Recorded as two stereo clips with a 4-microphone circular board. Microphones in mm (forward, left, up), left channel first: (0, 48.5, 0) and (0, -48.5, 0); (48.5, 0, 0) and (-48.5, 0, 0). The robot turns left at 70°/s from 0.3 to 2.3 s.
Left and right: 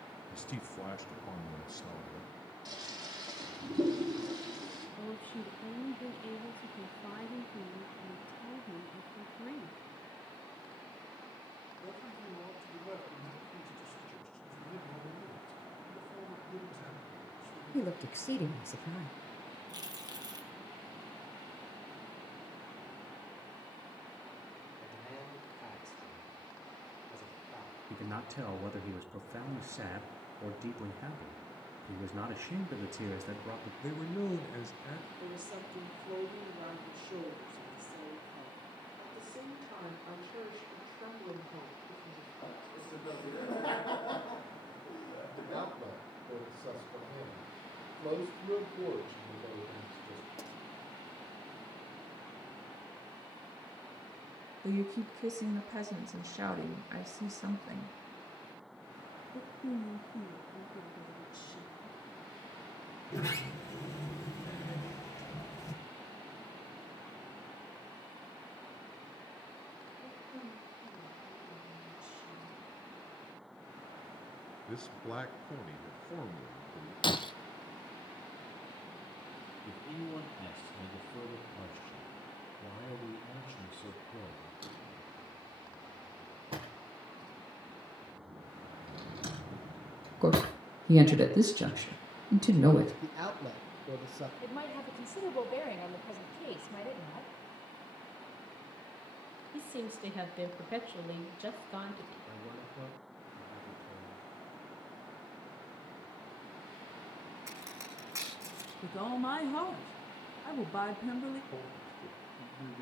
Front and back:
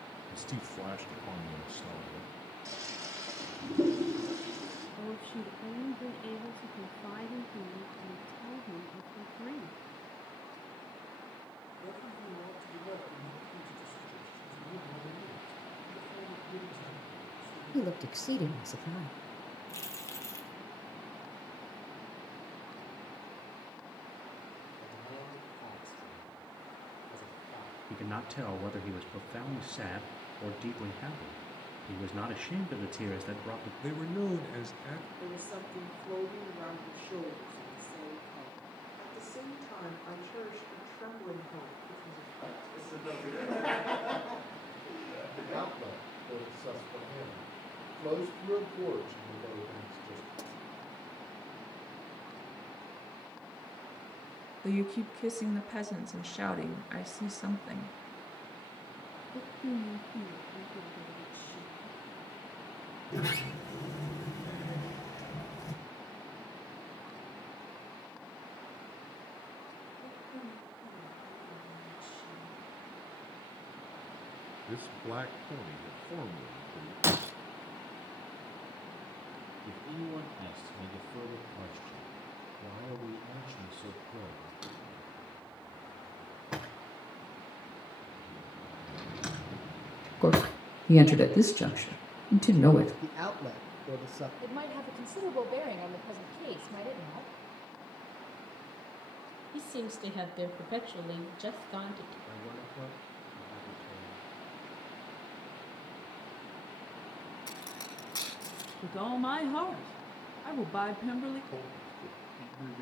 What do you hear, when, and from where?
0.3 s a man speaking: 170° left, 1.7 m; by 2.4 s 30° left, 1.7 m
2.6 s a toilet flushing: 125° right, 4 m
5.0 s a woman speaking: 45° left, 1.1 m
11.8 s a man speaking: straight ahead, 9 m
17.7 s a woman speaking: 35° left, 1.6 m
19.7 s keys jangling: 50° right, 1.7 m
24.8 s a man speaking: 10° left, 7 m
27.9 s a man speaking: 105° right, 2 m
33.8 s a man speaking: 80° left, 1.7 m
35.2 s a woman speaking: 110° right, 3.5 m
39.0 s a woman speaking: 55° right, 7.5 m
42.4 s laughter: 80° left, 1.9 m
45.3 s a man speaking: 125° right, 9 m
50.4 s a pop: 145° left, 6 m
54.6 s a woman speaking: 90° right, 2 m
59.3 s a woman speaking: 60° left, 3 m
63.1 s a sliding door: 40° left, 2 m
70.0 s a woman speaking: 10° right, 8 m
74.7 s a man speaking: 150° left, 1.4 m
77.0 s breaking glass: 120° left, 0.7 m
79.7 s a man speaking: 155° left, 4.5 m
84.6 s a drawer: 100° right, 3 m
90.2 s a man speaking: 50° right, 3 m
93.0 s a man speaking: 130° right, 2 m
94.4 s a woman speaking: 155° left, 5.5 m
99.5 s a woman speaking: 160° right, 3 m
102.3 s a man speaking: 75° right, 2.0 m
107.5 s a crack: 35° right, 5.5 m
108.8 s a woman speaking: 60° left, 1.2 m
111.5 s a man speaking: 70° left, 2 m